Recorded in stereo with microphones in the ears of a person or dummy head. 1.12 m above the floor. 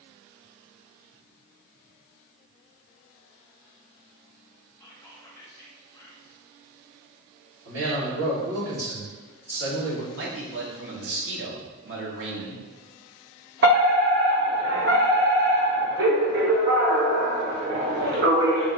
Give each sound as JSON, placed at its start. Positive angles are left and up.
{"t": 4.8, "sound": "whispering", "side_deg": 15, "distance_m": 0.8}
{"t": 7.7, "sound": "a man speaking", "side_deg": -70, "distance_m": 1.8}
{"t": 10.1, "sound": "a man speaking", "side_deg": -60, "distance_m": 1.2}
{"t": 13.6, "sound": "a fire alarm", "side_deg": -55, "distance_m": 1.7}